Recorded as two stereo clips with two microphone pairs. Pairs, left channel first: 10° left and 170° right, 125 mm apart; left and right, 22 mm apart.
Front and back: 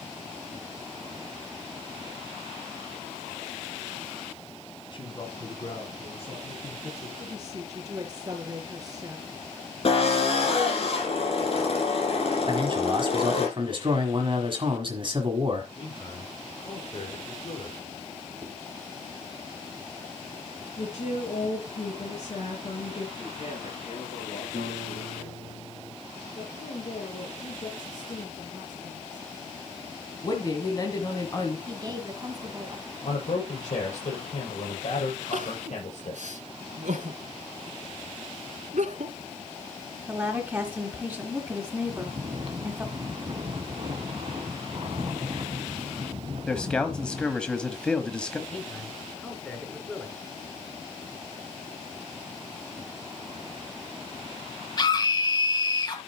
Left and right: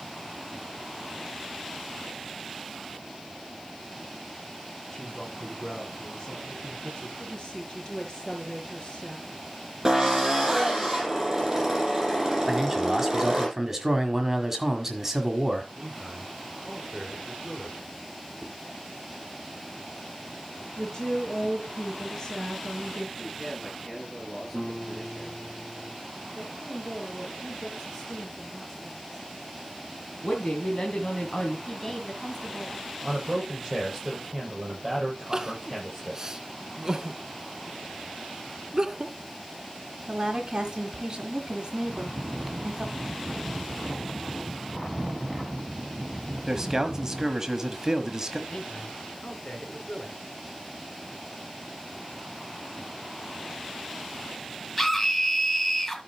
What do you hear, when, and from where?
4.9 s a man speaking: 35° left, 2 m
7.2 s a woman speaking: 135° left, 4 m
9.8 s a drill: 25° right, 4.5 m
12.5 s a man speaking: 155° right, 1.5 m
15.8 s a man speaking: 20° right, 3.5 m
18.4 s a zipper: 130° left, 4.5 m
20.8 s a woman speaking: 10° left, 4 m
23.2 s a man speaking: 10° left, 5 m
24.5 s a guitar: 25° right, 6 m
26.4 s a woman speaking: 15° left, 5 m
30.2 s a woman speaking: 55° left, 1.9 m
31.7 s a woman speaking: 145° left, 1.9 m
33.0 s a man speaking: 10° right, 7 m
35.3 s crying: 155° right, 0.7 m
40.1 s a woman speaking: 95° right, 1.4 m
41.9 s snoring: 175° left, 1.6 m
46.5 s a man speaking: 60° right, 1.2 m
48.5 s a man speaking: 90° left, 3.5 m
54.8 s a scream: 15° left, 1.5 m